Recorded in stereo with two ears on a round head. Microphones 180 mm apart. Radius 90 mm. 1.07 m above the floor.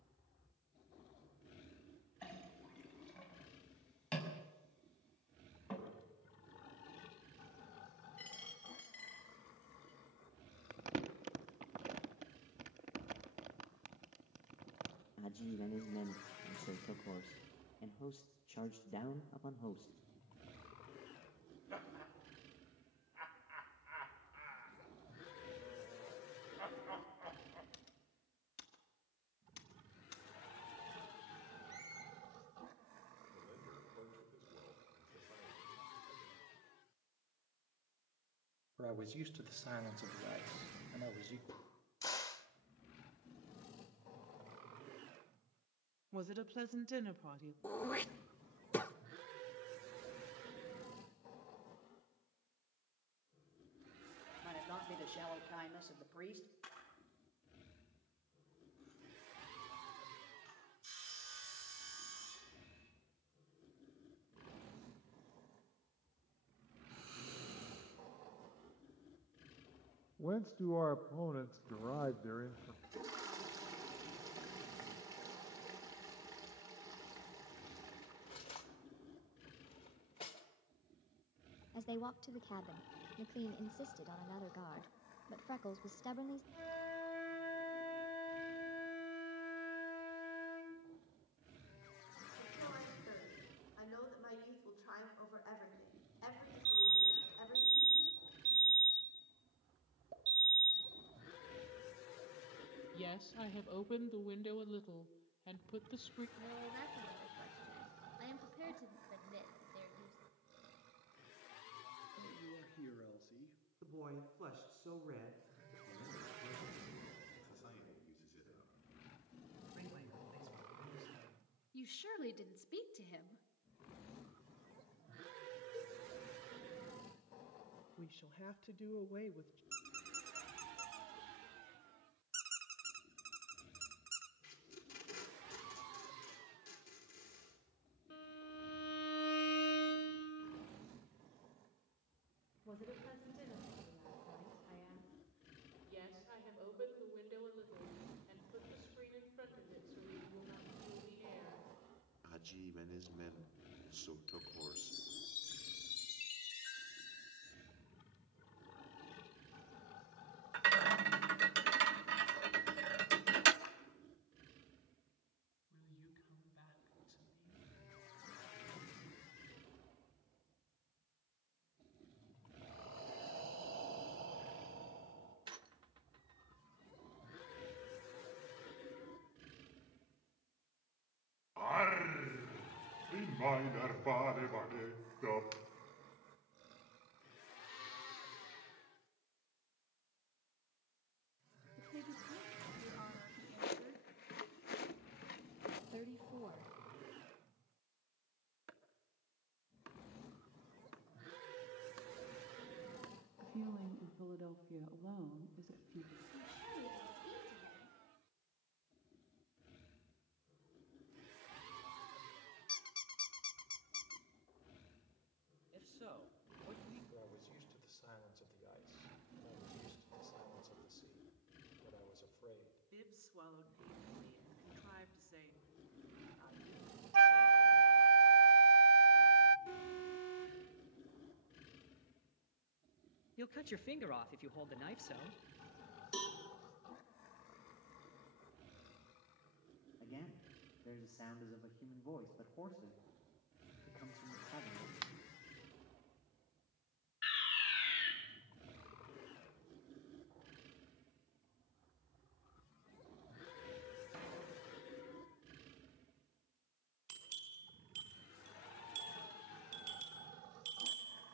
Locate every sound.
2.2 s a clink: 5° left (ahead or behind), 5.5 m
8.2 s a dropped coin: 10° left (ahead or behind), 4 m
10.7 s crumpling: 40° right (ahead or behind), 1.1 m
15.2 s a man speaking: 30° left (ahead or behind), 0.9 m
21.7 s laughter: 15° right (ahead or behind), 4 m
27.7 s typing on a keyboard: 55° left (ahead or behind), 2.0 m
31.7 s a squeak: 20° right (ahead or behind), 3.5 m
33.3 s a man speaking: 45° right (ahead or behind), 4 m
38.8 s a man speaking: 65° right (ahead or behind), 1.6 m
41.5 s a crack: 15° left (ahead or behind), 0.9 m
46.1 s a woman speaking: 40° right (ahead or behind), 0.7 m
47.6 s throat clearing: 10° left (ahead or behind), 0.5 m
54.4 s a man speaking: 10° right (ahead or behind), 3 m
56.6 s a camera shutter: 5° left (ahead or behind), 9 m
60.8 s sawing: 35° right (ahead or behind), 5 m
66.9 s snoring: 80° right, 7.5 m
70.2 s a man speaking: 10° left (ahead or behind), 0.6 m
72.8 s a toilet flushing: 15° right (ahead or behind), 2 m
78.0 s cutlery clinking: 30° left (ahead or behind), 2 m
81.7 s a woman speaking: 20° left (ahead or behind), 0.6 m
86.5 s a flute: 5° right (ahead or behind), 7 m
92.4 s a woman speaking: 75° left (ahead or behind), 5.5 m
96.7 s a fire alarm: 60° right (ahead or behind), 9 m
100.1 s a pop: 45° right (ahead or behind), 2 m
102.9 s a woman speaking: 25° left (ahead or behind), 1.0 m
106.4 s a woman speaking: 55° right (ahead or behind), 2 m
112.2 s a man speaking: 75° left (ahead or behind), 2.5 m
113.8 s a man speaking: 65° right (ahead or behind), 3 m
115.9 s a man speaking: 35° left (ahead or behind), 8.5 m
119.8 s a man speaking: 85° right, 6.5 m
121.7 s a woman speaking: 50° left (ahead or behind), 1.3 m
125.7 s a cowbell: centre (ahead or behind), 1.2 m
128.0 s a woman speaking: 40° left (ahead or behind), 0.6 m
129.7 s a squeak: 15° right (ahead or behind), 0.9 m
134.4 s tape being pulled: 45° left (ahead or behind), 4 m
138.1 s a violin: 55° left (ahead or behind), 1.8 m
142.7 s a woman speaking: 5° left (ahead or behind), 3.5 m
145.9 s a woman speaking: 85° right, 4.5 m
152.2 s a man speaking: 85° right, 1.8 m
154.3 s a chime: 75° left (ahead or behind), 7.5 m
160.5 s a rattle: 65° right (ahead or behind), 0.8 m
163.6 s a clap: 75° left (ahead or behind), 3 m
165.7 s a woman speaking: 60° left (ahead or behind), 7.5 m
172.6 s breathing: 75° right (ahead or behind), 4 m
175.5 s a squeak: 25° right (ahead or behind), 0.6 m
181.6 s singing: 5° right (ahead or behind), 2.5 m
185.5 s a finger snap: 25° right (ahead or behind), 1.7 m
187.4 s a blender: 45° left (ahead or behind), 7 m
191.8 s a woman speaking: 70° right (ahead or behind), 1.9 m
193.1 s a drawer: 50° left (ahead or behind), 0.6 m
195.9 s a woman speaking: 30° right (ahead or behind), 1.3 m
198.7 s chopping: 70° right (ahead or behind), 1.4 m
203.4 s a woman speaking: 70° right (ahead or behind), 2.0 m
206.3 s a woman speaking: 80° left, 1.9 m
212.7 s a squeak: 25° left (ahead or behind), 0.6 m
215.7 s a man speaking: 30° right (ahead or behind), 1.6 m
217.1 s a man speaking: 20° left (ahead or behind), 3 m
222.9 s a woman speaking: 70° right (ahead or behind), 2.5 m
227.1 s a flute: 70° right (ahead or behind), 0.6 m
229.7 s an alarm: 10° right (ahead or behind), 8.5 m
233.4 s a man speaking: 45° left (ahead or behind), 0.7 m
236.1 s a cowbell: 5° left (ahead or behind), 3.5 m
240.0 s a man speaking: 20° left (ahead or behind), 2 m
245.0 s a finger snap: 25° right (ahead or behind), 0.6 m
247.2 s a fire alarm: 60° left (ahead or behind), 5 m
254.1 s dishes clattering: 45° right (ahead or behind), 5.5 m
257.1 s a bell: 90° right, 7 m